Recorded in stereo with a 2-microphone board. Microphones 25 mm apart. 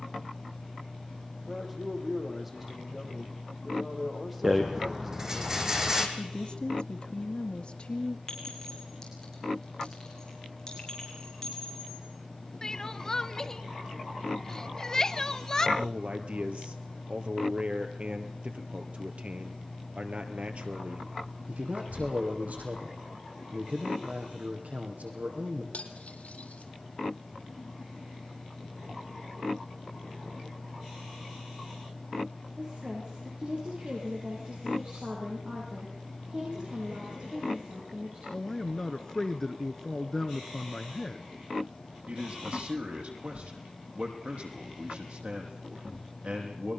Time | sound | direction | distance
1.5 | a man speaking | 10° right (ahead or behind) | 5.5 m
4.4 | a rattle | 25° right (ahead or behind) | 2.5 m
6.2 | a woman speaking | 40° left (ahead or behind) | 1.8 m
8.3 | a clink | 25° left (ahead or behind) | 4.5 m
12.6 | crying | 20° left (ahead or behind) | 0.6 m
15.8 | a man speaking | 55° right (ahead or behind) | 2.5 m
21.5 | a man speaking | 75° right (ahead or behind) | 5 m
25.7 | cutlery clinking | 70° left (ahead or behind) | 2 m
32.6 | a woman speaking | 45° right (ahead or behind) | 8 m
38.3 | a man speaking | 20° left (ahead or behind) | 1.1 m
42.1 | a man speaking | 60° right (ahead or behind) | 5 m